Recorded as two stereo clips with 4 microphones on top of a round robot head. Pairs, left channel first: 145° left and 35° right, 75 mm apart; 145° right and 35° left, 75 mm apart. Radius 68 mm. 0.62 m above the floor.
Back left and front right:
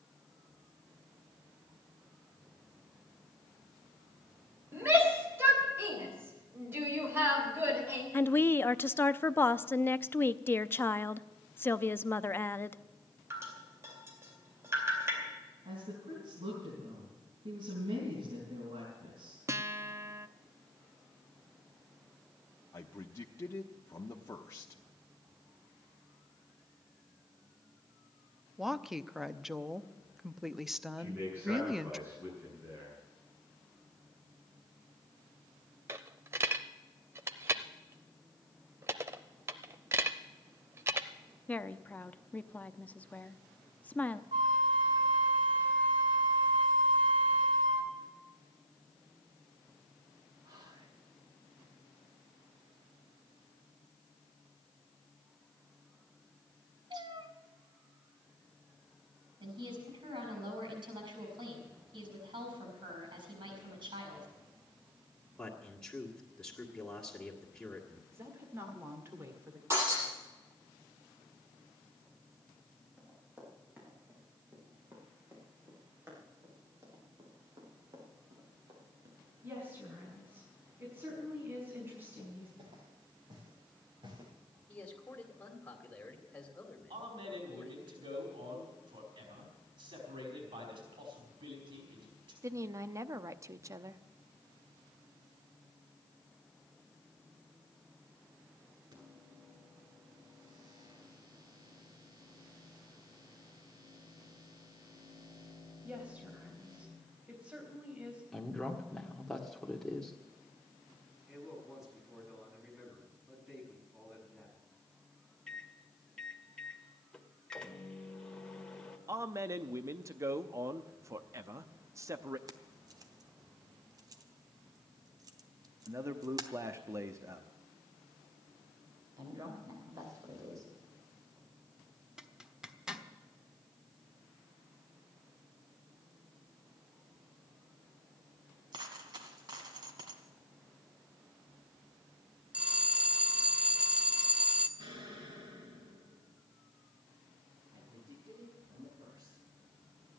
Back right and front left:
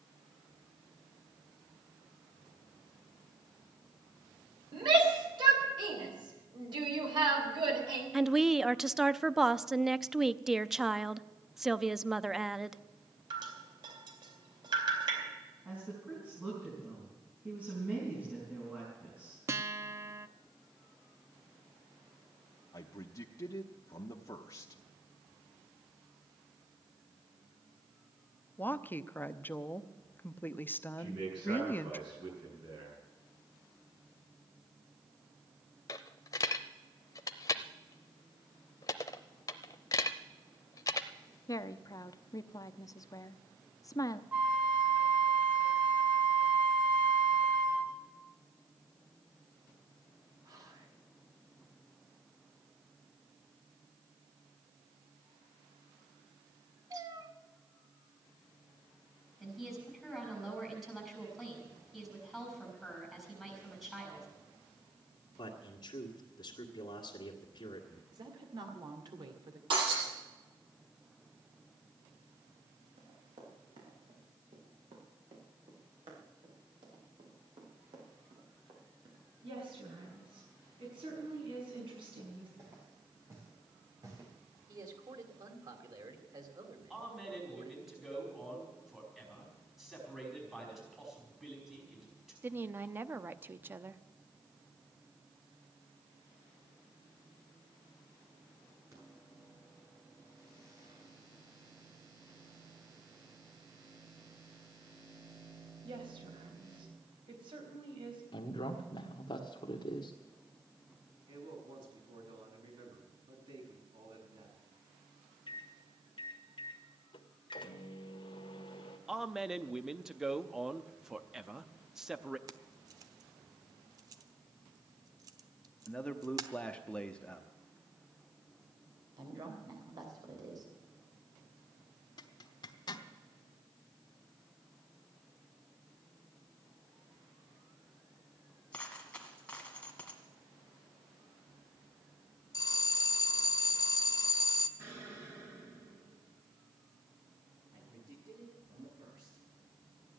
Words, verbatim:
Mister Enos, do you have good ink? And we are to start for Boston next week, dear child, Sylvia's mother added. As the prince looked at them, he was amazed at their whiteness. I predicted it from the first. Walkie, cried Joel, completely stunned. He makes really sacrifice with him there. Very proud, replied Missus Ware, smiling. And he has put her on a lower intellectual plane. He is withheld from her as he might from a child. But in truth, the scrupulosity of the Puritan. Zeb had not long to wait for the... Yes, Your Highness. It certainly is interesting. He has courted unpopularity as other men. Are men and women to go on forever, separated by this possibility? Sydney and I never write to each other. Yes, Your Highness. It certainly is. I'm drunk now, that's what it is. I awoke once before dawn and remember, but vaguely, all that had happened. Are men and women to go on forever, separate? Another blue flash blazed up. I'm drunk now, that's what it is.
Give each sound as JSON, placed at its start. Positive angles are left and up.
{"t": 4.7, "sound": "a shout", "azimuth_deg": 25, "distance_m": 4.0}
{"t": 8.1, "sound": "a woman speaking", "azimuth_deg": 115, "distance_m": 0.6}
{"t": 13.3, "sound": "dripping", "azimuth_deg": 20, "distance_m": 3.0}
{"t": 15.7, "sound": "a woman speaking", "azimuth_deg": -35, "distance_m": 5.5}
{"t": 19.5, "sound": "a guitar", "azimuth_deg": 0, "distance_m": 0.7}
{"t": 22.7, "sound": "a man speaking", "azimuth_deg": -170, "distance_m": 0.9}
{"t": 28.6, "sound": "a woman speaking", "azimuth_deg": -120, "distance_m": 0.7}
{"t": 31.0, "sound": "a man speaking", "azimuth_deg": 25, "distance_m": 9.0}
{"t": 35.9, "sound": "a dropped coin", "azimuth_deg": -95, "distance_m": 0.6}
{"t": 41.5, "sound": "a woman speaking", "azimuth_deg": -155, "distance_m": 0.7}
{"t": 44.3, "sound": "a flute", "azimuth_deg": -40, "distance_m": 2.0}
{"t": 50.4, "sound": "whispering", "azimuth_deg": -5, "distance_m": 3.5}
{"t": 56.9, "sound": "a cat meowing", "azimuth_deg": -5, "distance_m": 0.6}
{"t": 59.4, "sound": "a woman speaking", "azimuth_deg": -50, "distance_m": 6.5}
{"t": 65.4, "sound": "a man speaking", "azimuth_deg": -140, "distance_m": 2.0}
{"t": 68.1, "sound": "a woman speaking", "azimuth_deg": 20, "distance_m": 1.8}
{"t": 69.7, "sound": "breaking glass", "azimuth_deg": 20, "distance_m": 8.0}
{"t": 73.0, "sound": "running footsteps", "azimuth_deg": 40, "distance_m": 8.0}
{"t": 79.4, "sound": "a woman speaking", "azimuth_deg": 25, "distance_m": 6.0}
{"t": 82.6, "sound": "footsteps", "azimuth_deg": -15, "distance_m": 8.5}
{"t": 84.7, "sound": "a man speaking", "azimuth_deg": 70, "distance_m": 3.0}
{"t": 86.9, "sound": "a man speaking", "azimuth_deg": -50, "distance_m": 5.0}
{"t": 92.4, "sound": "a woman speaking", "azimuth_deg": -15, "distance_m": 0.8}
{"t": 98.9, "sound": "a microwave", "azimuth_deg": -5, "distance_m": 9.5}
{"t": 105.8, "sound": "a woman speaking", "azimuth_deg": 35, "distance_m": 3.5}
{"t": 108.3, "sound": "a woman speaking", "azimuth_deg": -135, "distance_m": 1.4}
{"t": 111.3, "sound": "a man speaking", "azimuth_deg": 45, "distance_m": 6.0}
{"t": 115.5, "sound": "a microwave", "azimuth_deg": -140, "distance_m": 1.5}
{"t": 119.1, "sound": "a man speaking", "azimuth_deg": -40, "distance_m": 0.6}
{"t": 122.5, "sound": "keys jangling", "azimuth_deg": 0, "distance_m": 1.0}
{"t": 125.9, "sound": "a man speaking", "azimuth_deg": -70, "distance_m": 1.0}
{"t": 129.2, "sound": "a woman speaking", "azimuth_deg": 5, "distance_m": 3.0}
{"t": 132.2, "sound": "a zipper", "azimuth_deg": -120, "distance_m": 1.1}
{"t": 138.7, "sound": "a dropped coin", "azimuth_deg": -70, "distance_m": 1.8}
{"t": 142.5, "sound": "a bell", "azimuth_deg": -110, "distance_m": 1.0}
{"t": 144.8, "sound": "an explosion", "azimuth_deg": -25, "distance_m": 5.0}
{"t": 147.7, "sound": "a man speaking", "azimuth_deg": 10, "distance_m": 9.5}